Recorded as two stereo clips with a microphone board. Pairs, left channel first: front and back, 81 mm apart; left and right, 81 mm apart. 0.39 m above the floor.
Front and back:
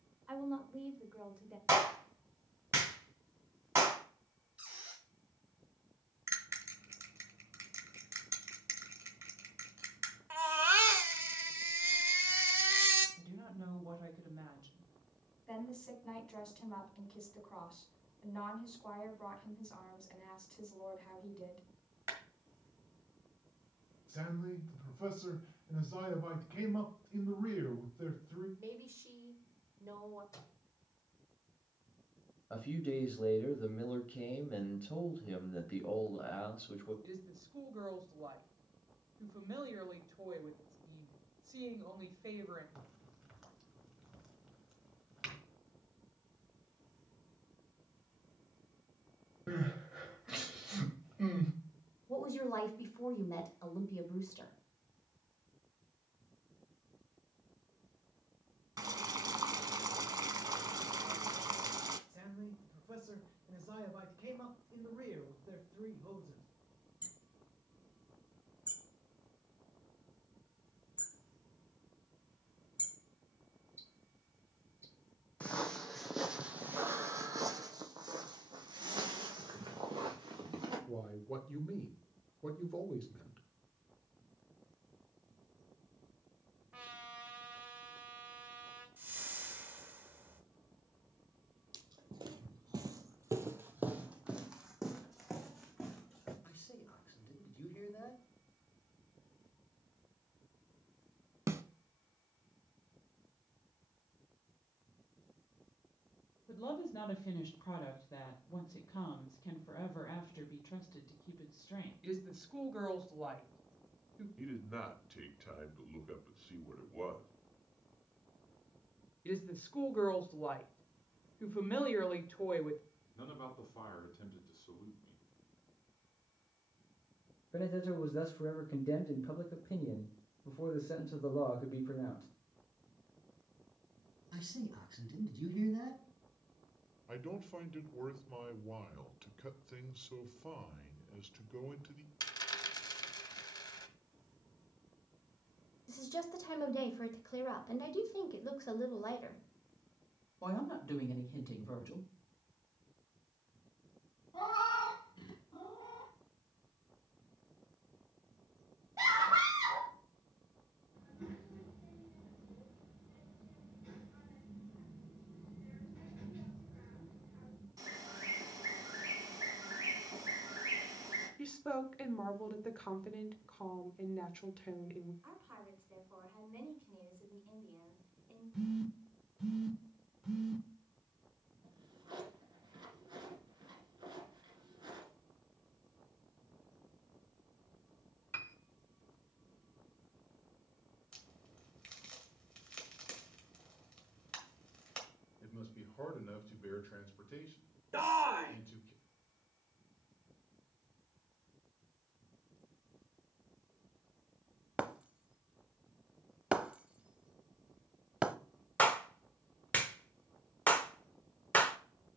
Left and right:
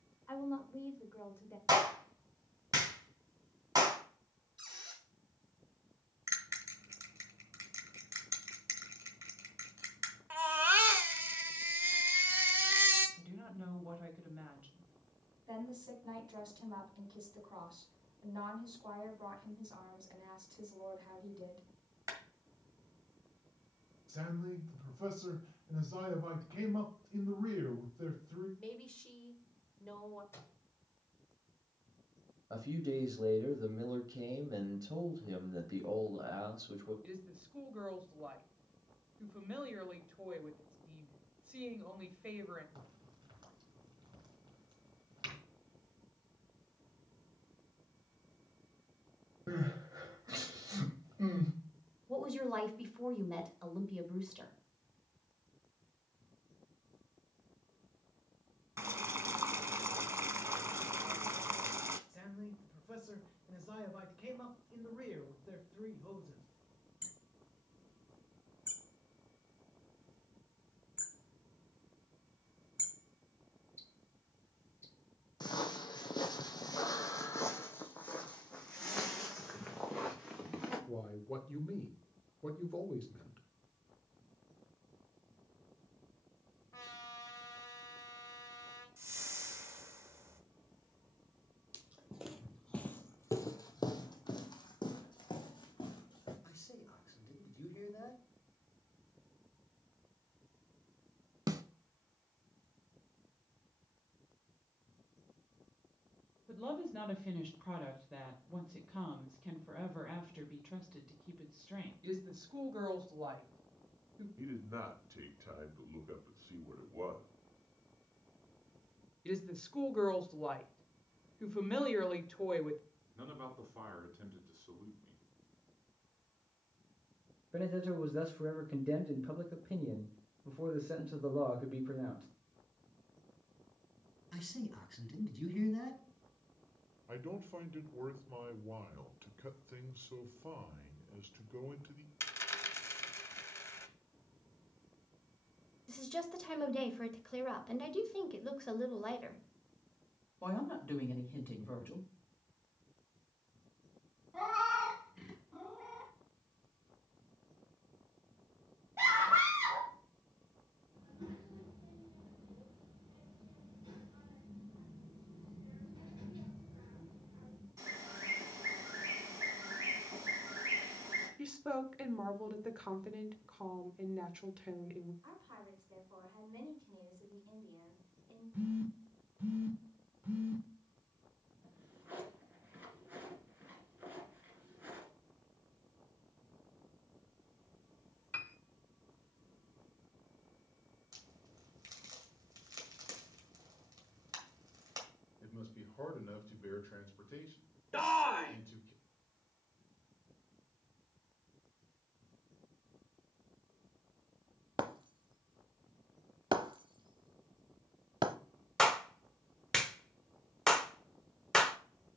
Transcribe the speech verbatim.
I will not leave the girl to death. I do not know what I could imagine. Then the sick knight dressed him up and kissed the cross. Anon his squire brought him his arms and asked his lord how he did. Stanley, the professor, and a Zyobite came up in the rear with their three... Maybe she... No. A few days later, the miller came and told him that the old ass, which was... is the schoolgirl's delight, to familiarly toy with its demon, seeing only favor in... What was your life before you met Olympia Brewster? Stanley, the professor, and a Zyobite came up in the rear with their three hoses. Why, what you mean. What you've always meant. I say, Oxenden, did you hear that? But love is not a finished product that, once it comes, can forever after be trusted to keep its strength. Is the schoolgirl's delight. He did not take time to look up and see what it was. It is the schoolgirl's delight, who familiarly toy with... None about the fire attempted to salute me. Benedetto was thus forever condemned in public opinion before the sentence of the law could be pronounced. I say, Oxenden, did you hear that? I don't find it worth my while to cut things so fine as to go into the... This is just the time of day for it to clear up, and I do think it looks a little lighter. Why, I'm not doing any hinting, Virgil. He spoke and marveled at the confident, calm, and natural tone in... Our pirates, therefore, had many canoes in India, in... It must be hard enough to bear transportation. Die! And to...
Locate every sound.
0.3 s a woman speaking: 120° left, 1.4 m
1.7 s a clap: 125° right, 3.5 m
4.6 s a squeak: 105° right, 3.5 m
6.3 s a bell: 135° right, 1.1 m
10.3 s a baby crying: 135° right, 1.1 m
13.2 s a woman speaking: 160° right, 2 m
15.5 s a woman speaking: 80° right, 2.5 m
22.1 s a clap: 130° right, 1.7 m
24.1 s a man speaking: 120° right, 2 m
28.6 s a woman speaking: 160° left, 1.5 m
30.3 s a microwave: 35° left, 1.7 m
32.5 s a man speaking: 70° right, 1.8 m
37.0 s a woman speaking: 160° right, 1.3 m
42.8 s a crack: 95° right, 3 m
49.5 s crying: 100° right, 1.9 m
52.1 s a woman speaking: 15° right, 1.8 m
58.8 s boiling: 145° right, 0.5 m
62.1 s a man speaking: 175° right, 1.6 m
67.0 s hammering: 15° right, 2 m
73.8 s ticking: 135° left, 1.7 m
75.4 s footsteps: 75° left, 1.0 m; by 80.8 s 175° right, 2.5 m
80.9 s a man speaking: 50° left, 1.0 m
86.7 s a trumpet: 115° left, 1.8 m
89.0 s a whoosh: 125° right, 0.7 m
91.7 s footsteps: 155° right, 0.8 m; by 96.3 s 85° left, 2.0 m
96.4 s a man speaking: 55° left, 1.7 m
101.5 s a snare drum: 125° right, 0.6 m
106.5 s a woman speaking: 10° right, 1.3 m
112.0 s a woman speaking: 95° right, 1.8 m
114.4 s a man speaking: 95° right, 1.4 m
119.2 s a woman speaking: 25° left, 0.9 m
123.2 s a man speaking: 35° right, 2.5 m
127.5 s a man speaking: 20° right, 1.1 m
134.3 s a man speaking: 175° left, 3.5 m
137.1 s a man speaking: 105° right, 0.9 m
142.2 s a dropped coin: 35° left, 0.7 m
145.9 s a woman speaking: 10° left, 1.3 m
150.4 s a woman speaking: 35° left, 1.5 m
154.3 s a cat meowing: 10° right, 1.4 m
159.0 s a scream: 140° right, 2.5 m
160.9 s a child speaking: 120° right, 3.5 m
167.8 s a bird: 140° right, 2.5 m
171.4 s a woman speaking: 45° right, 1.0 m
175.2 s a woman speaking: 110° right, 3.5 m
178.5 s a phone buzzing: 100° right, 0.8 m
181.6 s a drawer: 155° right, 2 m
188.3 s a piano: 40° left, 0.8 m
191.1 s a crack: 75° right, 1.8 m
195.4 s a man speaking: 50° left, 1.5 m
197.9 s a shout: 155° left, 0.9 m
204.8 s breaking glass: 105° right, 0.5 m
208.8 s a clap: 20° left, 0.9 m